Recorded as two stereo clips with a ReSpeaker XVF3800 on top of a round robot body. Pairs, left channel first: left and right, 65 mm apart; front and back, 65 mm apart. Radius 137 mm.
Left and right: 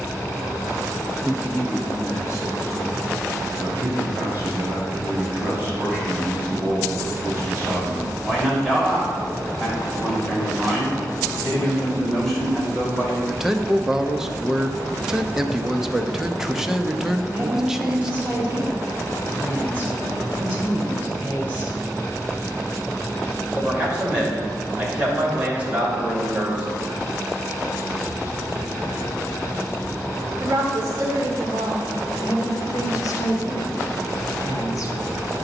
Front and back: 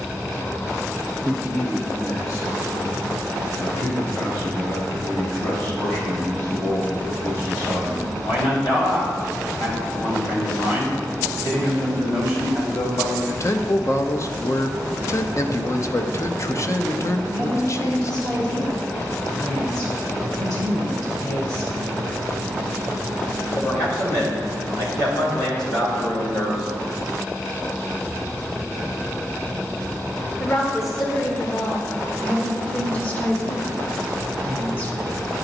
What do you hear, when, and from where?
1.2 s a man speaking: 25° left, 1.3 m; by 3.3 s 50° left, 4 m
3.6 s a man speaking: 30° right, 4.5 m
8.2 s a man speaking: 5° left, 4 m
13.3 s a man speaking: 10° right, 0.9 m
17.3 s a woman speaking: 25° right, 4 m
23.6 s a man speaking: 20° right, 3.5 m
30.4 s a woman speaking: 40° right, 1.5 m
32.2 s a woman speaking: 65° left, 1.7 m